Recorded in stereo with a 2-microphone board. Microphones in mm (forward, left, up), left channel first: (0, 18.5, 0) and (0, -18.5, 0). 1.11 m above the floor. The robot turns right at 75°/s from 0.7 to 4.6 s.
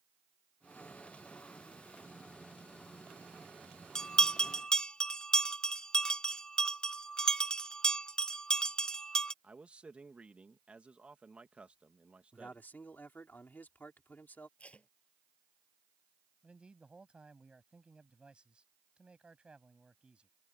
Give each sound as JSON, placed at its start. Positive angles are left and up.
{"t": 4.0, "sound": "a bell", "side_deg": 15}
{"t": 9.4, "sound": "a man speaking", "side_deg": -35}
{"t": 12.3, "sound": "a man speaking", "side_deg": 55}
{"t": 14.6, "sound": "tape being pulled", "side_deg": 35}
{"t": 16.4, "sound": "a man speaking", "side_deg": -25}